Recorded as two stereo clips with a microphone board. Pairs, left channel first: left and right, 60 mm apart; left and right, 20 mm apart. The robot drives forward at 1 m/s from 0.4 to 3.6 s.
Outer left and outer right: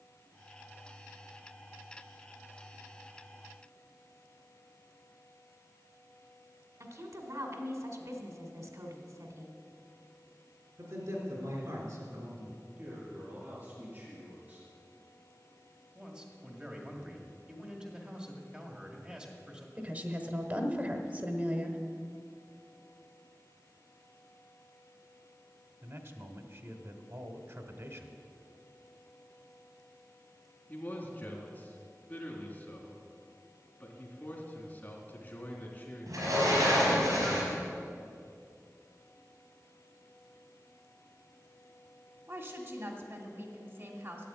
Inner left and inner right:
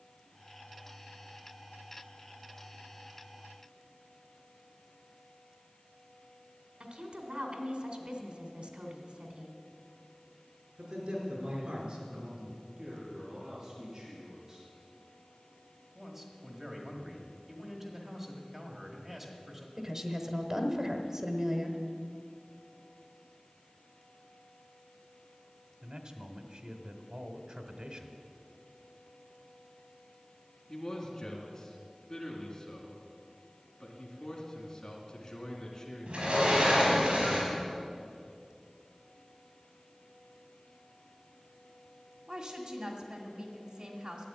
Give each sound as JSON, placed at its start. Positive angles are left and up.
{"t": 6.8, "sound": "a woman speaking", "side_deg": -65, "distance_m": 1.9}
{"t": 10.8, "sound": "a man speaking", "side_deg": -65, "distance_m": 3.5}
{"t": 12.8, "sound": "a man speaking", "side_deg": -35, "distance_m": 5.0}
{"t": 15.9, "sound": "a man speaking", "side_deg": -15, "distance_m": 1.9}
{"t": 19.8, "sound": "a woman speaking", "side_deg": -25, "distance_m": 1.2}
{"t": 25.8, "sound": "a man speaking", "side_deg": -50, "distance_m": 1.3}
{"t": 30.7, "sound": "a man speaking", "side_deg": 30, "distance_m": 2.5}
{"t": 36.1, "sound": "a sliding door", "side_deg": -80, "distance_m": 5.0}
{"t": 42.3, "sound": "a woman speaking", "side_deg": -45, "distance_m": 2.0}